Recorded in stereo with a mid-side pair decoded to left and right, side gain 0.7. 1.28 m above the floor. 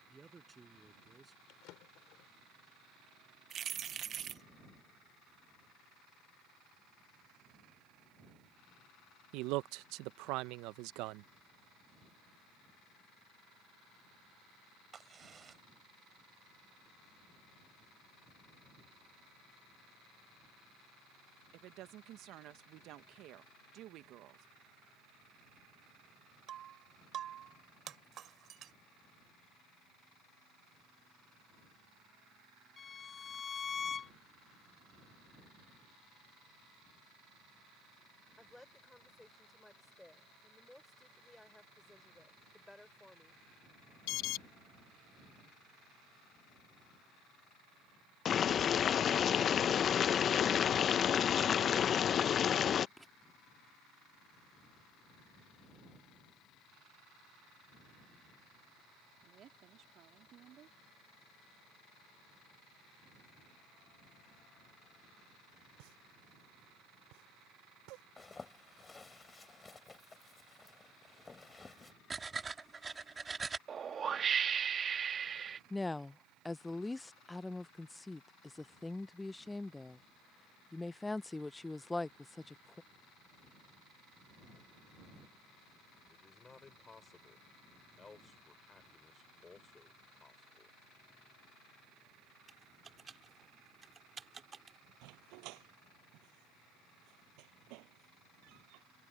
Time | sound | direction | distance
0.1 | a man speaking | 20° right | ?
1.5 | a drawer | 65° left | ?
3.5 | keys jangling | 40° right | ?
9.3 | a man speaking | 65° right | ?
14.9 | a crack | 30° right | ?
21.5 | a woman speaking | 55° right | ?
26.5 | breaking glass | 45° right | ?
32.8 | a violin | 30° left | ?
38.4 | a woman speaking | 10° left | ?
44.1 | an alarm | 65° left | ?
48.2 | boiling | 40° left | ?
53.0 | writing | straight ahead | ?
59.2 | a woman speaking | 45° right | ?
65.8 | a pop | 65° right | ?
68.2 | a zipper | 20° left | ?
72.1 | breathing | 20° right | ?
73.7 | a whoosh | 30° right | ?
75.7 | a woman speaking | 10° left | ?
86.1 | a man speaking | 20° left | ?
92.5 | typing on a keyboard | 25° right | ?
95.0 | a dog barking | 65° right | ?